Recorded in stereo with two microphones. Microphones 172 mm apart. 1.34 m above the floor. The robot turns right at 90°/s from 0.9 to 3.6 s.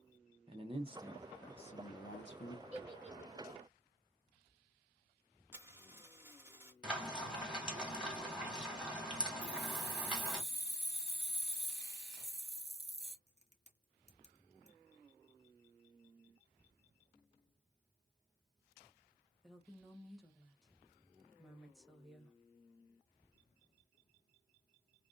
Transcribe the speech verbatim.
In an instant, someone arrives for me. There'll be no need of that, murmured Sylvia.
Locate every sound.
0.5 s a man speaking: 30° right, 0.7 m; by 2.6 s 125° left, 0.7 m
2.7 s a giggle: 5° right (ahead or behind), 1.0 m; by 3.6 s 65° right (ahead or behind), 1.0 m
5.5 s a dropped coin: 10° right (ahead or behind), 1.1 m
6.8 s frying: 5° right (ahead or behind), 1.2 m
9.4 s keys jangling: 65° right (ahead or behind), 0.7 m
13.3 s a crack: 40° right (ahead or behind), 1.4 m
19.4 s a woman speaking: centre (ahead or behind), 0.9 m